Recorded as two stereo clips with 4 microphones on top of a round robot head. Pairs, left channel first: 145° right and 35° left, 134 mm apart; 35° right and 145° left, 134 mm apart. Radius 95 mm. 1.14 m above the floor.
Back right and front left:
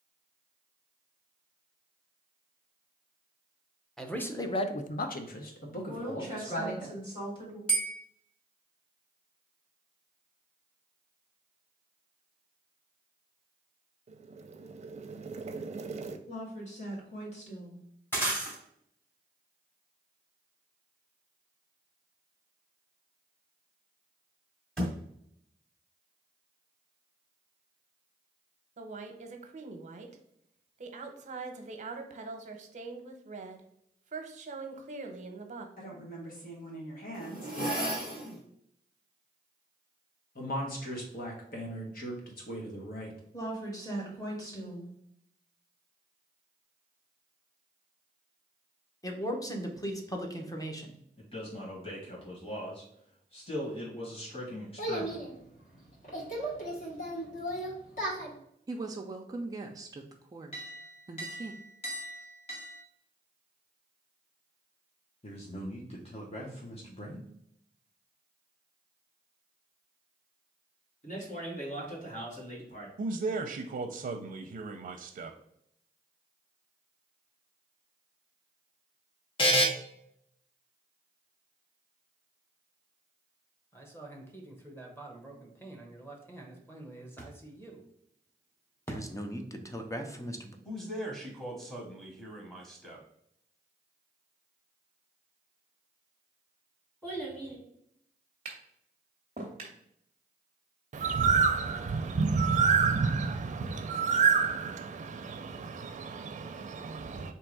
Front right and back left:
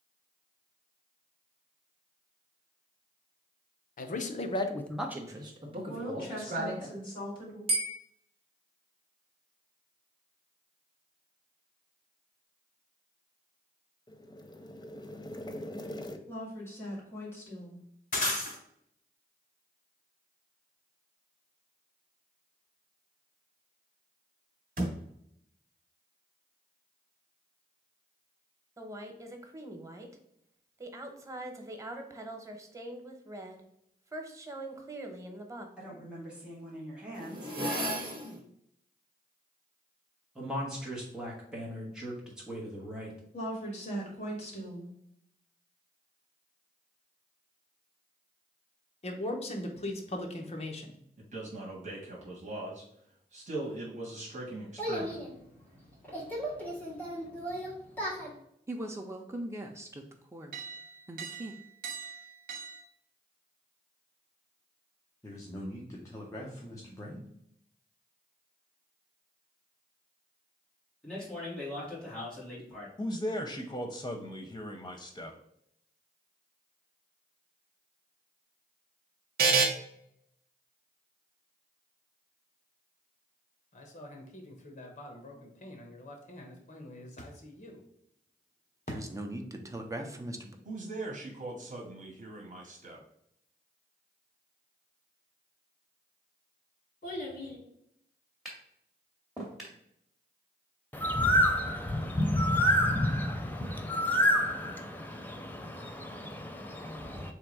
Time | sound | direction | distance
4.0 | a man speaking | 55° right | 0.7 m
5.9 | a woman speaking | 90° right | 2.5 m
7.7 | a bell | 140° left | 0.5 m
14.1 | boiling | 20° left | 0.6 m
16.3 | a woman speaking | 110° right | 1.7 m
18.1 | breaking glass | 70° right | 2 m
24.8 | a thud | 130° left | 1.1 m
28.8 | a woman speaking | 75° left | 0.7 m
35.8 | a woman speaking | 135° right | 1.2 m
37.1 | a zipper | 160° right | 1.9 m
40.4 | a man speaking | 130° right | 1.3 m
43.3 | a woman speaking | 80° right | 1.8 m
49.0 | a man speaking | 80° right | 0.8 m
51.2 | a man speaking | 170° left | 1.5 m
54.8 | a child speaking | 115° right | 1.7 m
58.7 | a woman speaking | 85° left | 0.5 m
60.5 | a clink | 170° left | 0.8 m
65.2 | a man speaking | 100° right | 0.8 m
71.0 | a man speaking | 120° right | 2 m
73.0 | a man speaking | 25° left | 0.5 m
79.4 | a buzzer | 160° left | 0.5 m
83.7 | a man speaking | 70° right | 1.2 m
87.2 | a thud | 70° right | 0.7 m
88.9 | a man speaking | straight behind | 0.7 m
90.7 | a man speaking | 140° left | 1.0 m
97.0 | a child speaking | 65° right | 1.8 m
98.5 | tapping | 55° left | 0.7 m
100.9 | a bird | 40° left | 0.5 m